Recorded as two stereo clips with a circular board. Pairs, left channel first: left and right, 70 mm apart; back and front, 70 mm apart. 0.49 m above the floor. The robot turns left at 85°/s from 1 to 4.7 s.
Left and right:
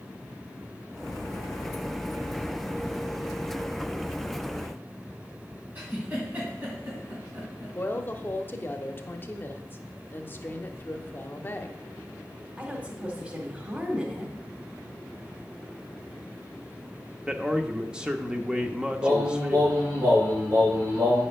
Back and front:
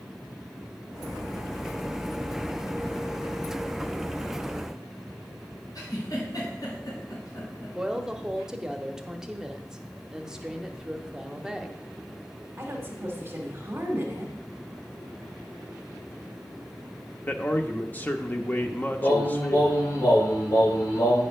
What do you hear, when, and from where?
5.8 s a giggle: 155° right, 3.5 m
7.8 s a woman speaking: 75° left, 0.7 m
12.6 s a woman speaking: 30° right, 1.6 m
17.3 s a man speaking: 155° right, 0.7 m
19.0 s singing: 140° right, 5 m